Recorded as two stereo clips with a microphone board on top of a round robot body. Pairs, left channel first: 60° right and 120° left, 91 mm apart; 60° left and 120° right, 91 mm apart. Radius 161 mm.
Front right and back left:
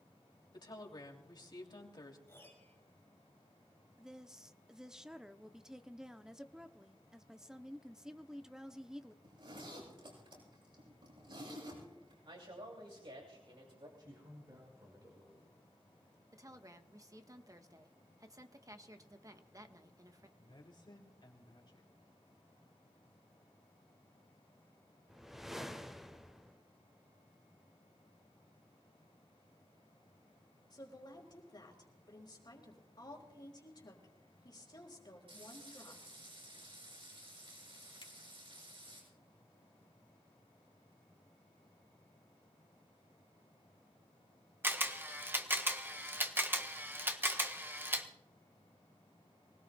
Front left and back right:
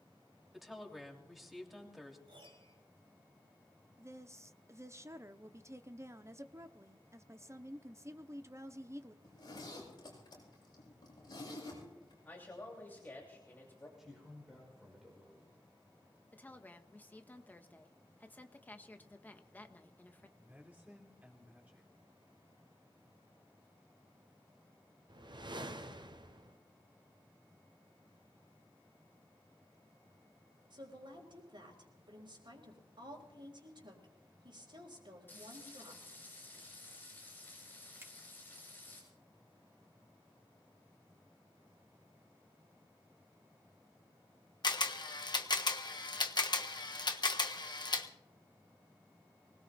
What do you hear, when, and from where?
0.5 s a woman speaking: 30° right, 3 m
2.3 s a piano: 125° right, 5.5 m
4.0 s a woman speaking: 160° right, 1.0 m
9.2 s a zipper: 100° left, 7.5 m
12.2 s a man speaking: 125° left, 3 m
14.0 s a man speaking: 155° left, 5 m
16.3 s a woman speaking: 120° left, 1.4 m
20.4 s a man speaking: 50° right, 3 m
25.1 s a whoosh: 155° right, 0.9 m
30.7 s a woman speaking: 100° right, 4 m
35.3 s frying: 130° left, 7 m
38.0 s a finger snap: 60° right, 3.5 m
44.6 s a camera shutter: 60° left, 1.5 m